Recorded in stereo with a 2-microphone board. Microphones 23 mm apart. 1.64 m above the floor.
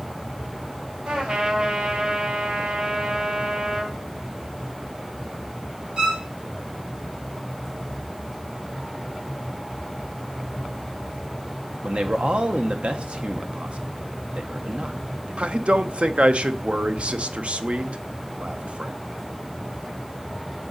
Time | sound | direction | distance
1.1 | a trumpet | 55° right (ahead or behind) | 4 m
6.0 | a violin | 25° right (ahead or behind) | 1.3 m
11.8 | a man speaking | 55° right (ahead or behind) | 0.9 m
15.4 | a man speaking | 60° right (ahead or behind) | 0.6 m